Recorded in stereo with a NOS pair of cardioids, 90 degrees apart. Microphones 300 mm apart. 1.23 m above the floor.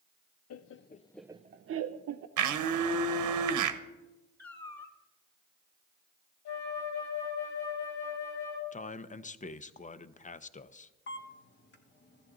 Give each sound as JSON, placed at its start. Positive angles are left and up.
{"t": 0.5, "sound": "laughter", "azimuth_deg": 50, "distance_m": 0.8}
{"t": 2.4, "sound": "a blender", "azimuth_deg": -70, "distance_m": 1.2}
{"t": 4.4, "sound": "a cat meowing", "azimuth_deg": 5, "distance_m": 2.5}
{"t": 6.5, "sound": "a flute", "azimuth_deg": 70, "distance_m": 3.5}
{"t": 8.7, "sound": "a man speaking", "azimuth_deg": 25, "distance_m": 0.8}
{"t": 11.1, "sound": "a camera shutter", "azimuth_deg": 35, "distance_m": 1.9}